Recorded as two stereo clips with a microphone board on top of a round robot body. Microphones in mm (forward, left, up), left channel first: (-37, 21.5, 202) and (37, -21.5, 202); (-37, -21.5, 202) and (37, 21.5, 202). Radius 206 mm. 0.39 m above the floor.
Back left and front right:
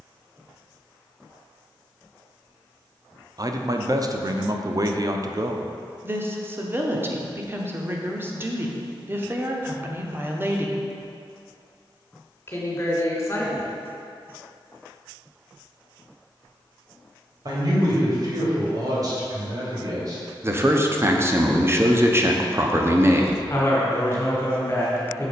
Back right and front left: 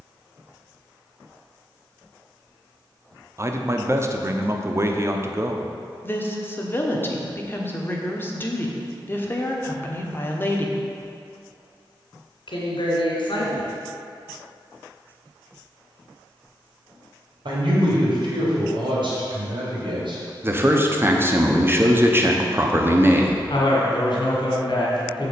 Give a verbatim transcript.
I did my best to bring him up the way he ought to go. This civility becomes a rigorous duty if they are accompanied by a lady. Can you bear the excitement? I knew we had fearful odds to contend against. The first facsimile shows a check properly made. However, there was no going back.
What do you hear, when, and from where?
3.4 s a man speaking: 10° right, 1.0 m
6.0 s a woman speaking: 90° right, 1.4 m
12.5 s a woman speaking: 150° right, 2.5 m
17.4 s a man speaking: 15° left, 3 m
20.4 s a man speaking: 5° right, 1.3 m
23.5 s a man speaking: 155° right, 2.5 m